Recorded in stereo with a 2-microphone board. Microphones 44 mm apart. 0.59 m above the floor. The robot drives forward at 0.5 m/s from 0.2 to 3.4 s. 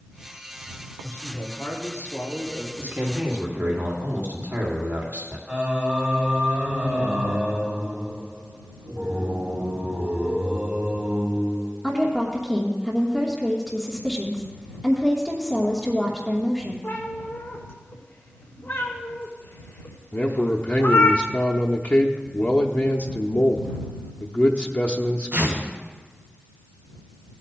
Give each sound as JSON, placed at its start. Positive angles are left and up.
{"t": 1.0, "sound": "a man speaking", "side_deg": 65, "distance_m": 2.0}
{"t": 2.8, "sound": "a man speaking", "side_deg": -55, "distance_m": 1.7}
{"t": 5.5, "sound": "singing", "side_deg": -35, "distance_m": 2.5}
{"t": 11.8, "sound": "a woman speaking", "side_deg": 0, "distance_m": 1.1}
{"t": 16.8, "sound": "a cat meowing", "side_deg": 75, "distance_m": 3.5}
{"t": 20.1, "sound": "a man speaking", "side_deg": 45, "distance_m": 0.8}
{"t": 25.3, "sound": "tearing paper", "side_deg": -50, "distance_m": 2.5}